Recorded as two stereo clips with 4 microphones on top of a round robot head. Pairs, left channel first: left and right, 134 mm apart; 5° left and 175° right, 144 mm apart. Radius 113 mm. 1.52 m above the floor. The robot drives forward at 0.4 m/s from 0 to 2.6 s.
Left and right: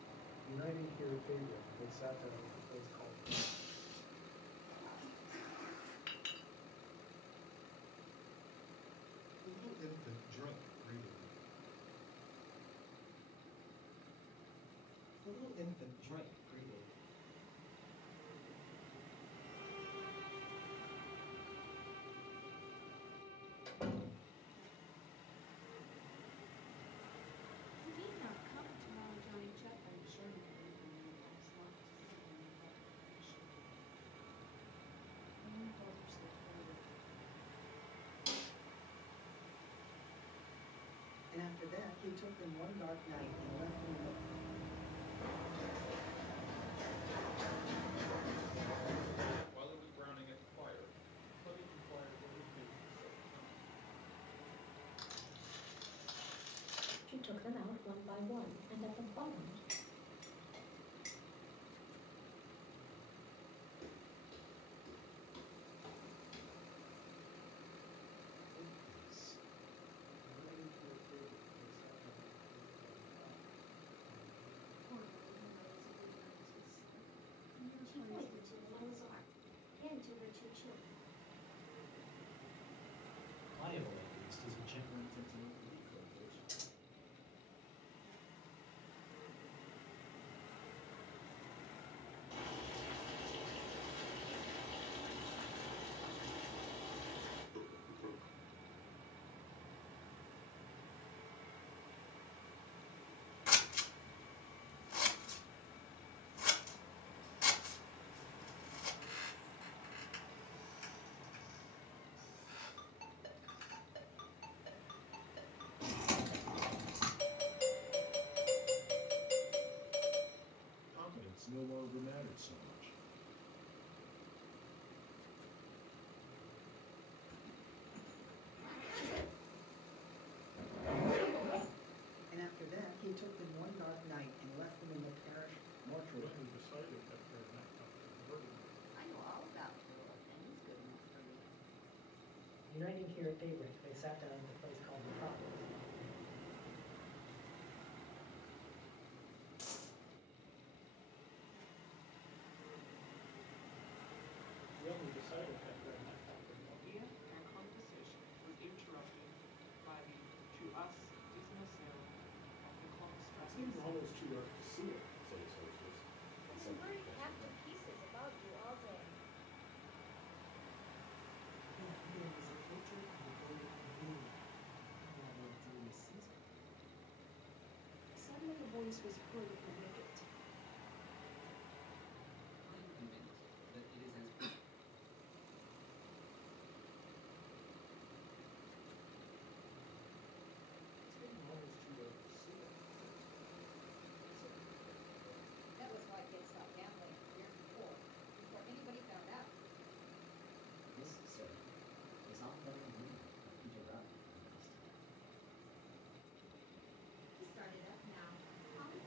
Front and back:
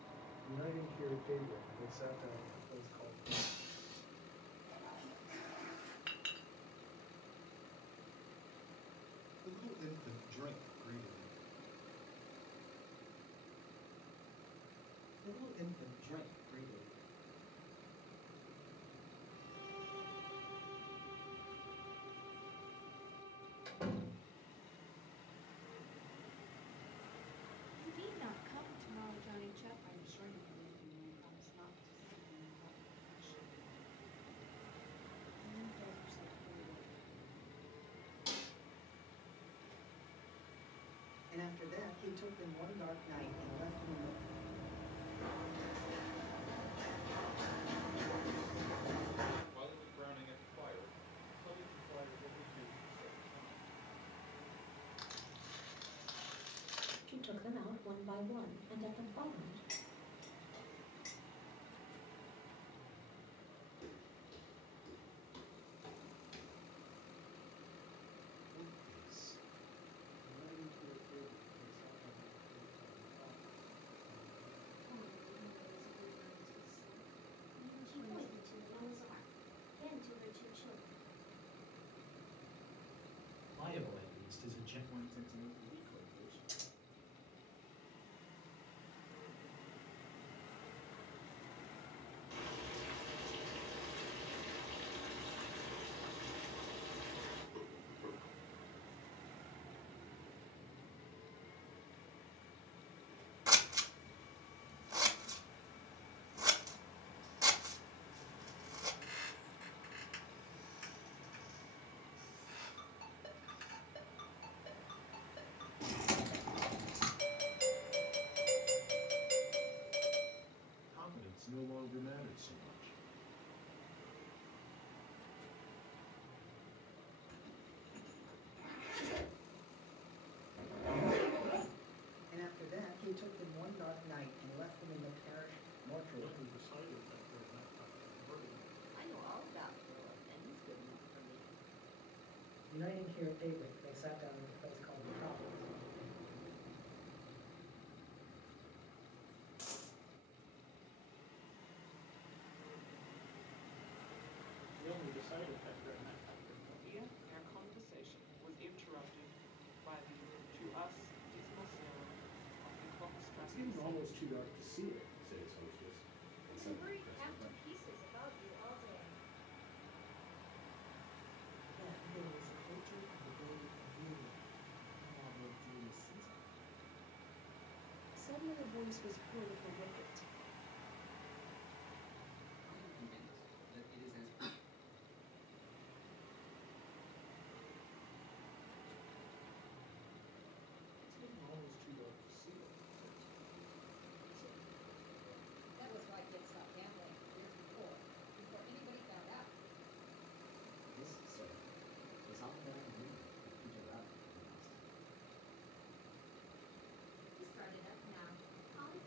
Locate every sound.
0.4 s a man speaking: 130° left, 1.1 m; by 3.1 s 150° left, 1.8 m
3.2 s breaking glass: 160° right, 1.8 m
4.6 s a toilet flushing: 160° left, 2.5 m
6.1 s a clink: 105° left, 0.7 m
9.4 s a man speaking: 125° left, 1.1 m
15.2 s a man speaking: 150° left, 1.8 m
19.3 s a violin: 130° left, 1.5 m
23.6 s a door slam: 175° left, 1.7 m
27.8 s a woman speaking: 140° left, 0.6 m
29.8 s a woman speaking: 160° left, 1.5 m
35.4 s a woman speaking: 130° right, 0.5 m
38.3 s a snare drum: 115° right, 0.9 m
41.3 s a man speaking: 145° left, 0.9 m
43.1 s running footsteps: 125° right, 1.7 m; by 49.4 s 145° left, 3.5 m
49.5 s a man speaking: 140° left, 0.6 m
55.0 s crushing: 80° left, 0.5 m
57.1 s a woman speaking: 170° left, 1.3 m
59.7 s cutlery clinking: 10° right, 0.6 m
63.8 s footsteps: 120° right, 1.9 m; by 66.6 s 155° left, 2.0 m
68.5 s a man speaking: 160° left, 0.6 m
70.2 s a man speaking: 130° right, 1.2 m
74.7 s a woman speaking: 155° right, 0.7 m
77.8 s a woman speaking: 150° left, 1.8 m
83.5 s a man speaking: 155° left, 1.6 m
84.9 s a man speaking: 125° left, 0.9 m
86.5 s scissors: 135° left, 1.9 m
92.3 s boiling: 160° left, 1.2 m
97.5 s a rattle: 145° right, 0.9 m
103.5 s scissors: 115° left, 0.5 m
109.0 s a squeak: 170° left, 1.8 m
112.8 s a ringtone: 130° right, 0.7 m
115.8 s chewing: 150° right, 0.7 m
117.2 s a doorbell: 170° left, 0.9 m
120.9 s a man speaking: 110° right, 0.8 m
127.3 s a zipper: 170° left, 1.8 m
132.3 s a man speaking: 130° right, 0.7 m
136.1 s a man speaking: 130° left, 1.1 m
138.9 s a woman speaking: 135° left, 0.7 m
142.7 s a man speaking: 170° left, 2 m
145.0 s an explosion: 140° left, 1.9 m
149.6 s a dropped coin: 120° left, 0.8 m
154.8 s a man speaking: 150° left, 0.7 m
156.8 s a woman speaking: 135° left, 0.8 m
163.4 s a man speaking: 150° left, 0.5 m
166.5 s a woman speaking: 175° left, 2.0 m
171.8 s a woman speaking: 125° left, 0.8 m
178.2 s a woman speaking: straight behind, 0.7 m
182.7 s a man speaking: straight behind, 2.5 m
184.4 s a cough: 110° right, 0.9 m
191.0 s a man speaking: 145° left, 2.5 m
195.8 s a woman speaking: 135° left, 1.8 m
200.9 s a man speaking: 130° right, 0.8 m
207.4 s a woman speaking: 170° right, 1.5 m